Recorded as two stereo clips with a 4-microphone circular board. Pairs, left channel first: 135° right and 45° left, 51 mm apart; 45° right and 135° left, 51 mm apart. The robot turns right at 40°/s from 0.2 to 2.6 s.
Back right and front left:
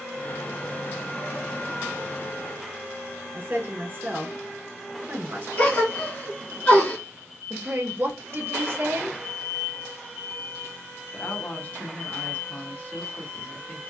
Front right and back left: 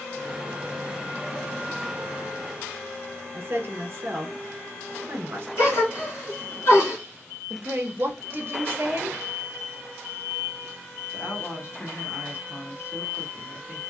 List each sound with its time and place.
3.3 s a woman speaking: 95° left, 0.7 m
5.6 s a gasp: 70° right, 2.5 m
7.5 s a woman speaking: 85° left, 1.0 m
11.1 s a woman speaking: 75° right, 1.9 m